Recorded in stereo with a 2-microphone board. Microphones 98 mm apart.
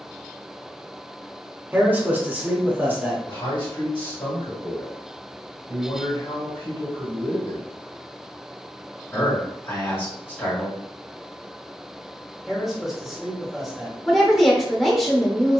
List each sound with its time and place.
1.7 s a man speaking: 20° right (ahead or behind), 0.8 m
3.3 s a man speaking: 45° left (ahead or behind), 1.6 m
9.1 s a man speaking: 30° left (ahead or behind), 2.0 m
12.5 s a man speaking: 5° right (ahead or behind), 1.1 m
14.1 s a woman speaking: centre (ahead or behind), 0.8 m